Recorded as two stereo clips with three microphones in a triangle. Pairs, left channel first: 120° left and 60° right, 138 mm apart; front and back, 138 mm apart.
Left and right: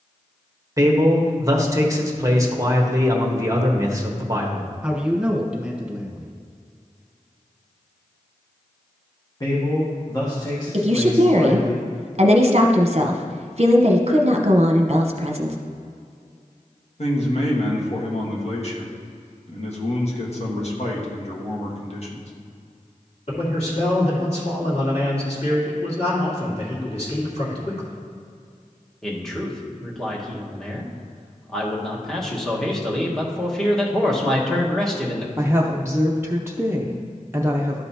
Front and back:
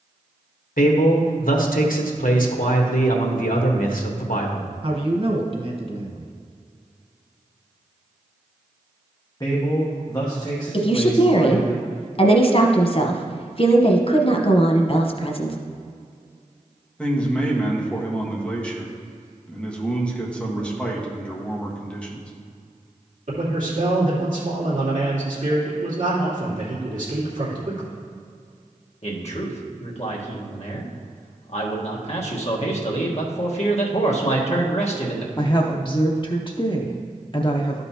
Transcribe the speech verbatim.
Fable thus takes its place quietly among the other myths of the Bible. How do you know it demanded language? Fable thus takes its If you should place marry, quietly. and then he stopped himself, feeling that he could not go on in Belle's presence. Things may mend for him on the glacier, and his wounds get some respite under warmer conditions. But when her spell had once fallen on a man's spirit, it was not often that he could escape from it quickly. In truth, replied he on the mare, I would not pass you so hastily, but for fear that horse might turn restive in the... I have observed her today, and I have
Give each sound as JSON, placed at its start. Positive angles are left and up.
{"t": 0.8, "sound": "a man speaking", "azimuth_deg": 5, "distance_m": 1.2}
{"t": 4.8, "sound": "a man speaking", "azimuth_deg": -140, "distance_m": 1.2}
{"t": 9.4, "sound": "a man speaking", "azimuth_deg": 60, "distance_m": 1.1}
{"t": 10.7, "sound": "a woman speaking", "azimuth_deg": -35, "distance_m": 1.0}
{"t": 17.0, "sound": "a man speaking", "azimuth_deg": 80, "distance_m": 1.5}
{"t": 23.3, "sound": "a man speaking", "azimuth_deg": 160, "distance_m": 3.0}
{"t": 29.0, "sound": "a man speaking", "azimuth_deg": 35, "distance_m": 1.4}
{"t": 35.4, "sound": "a woman speaking", "azimuth_deg": -5, "distance_m": 0.5}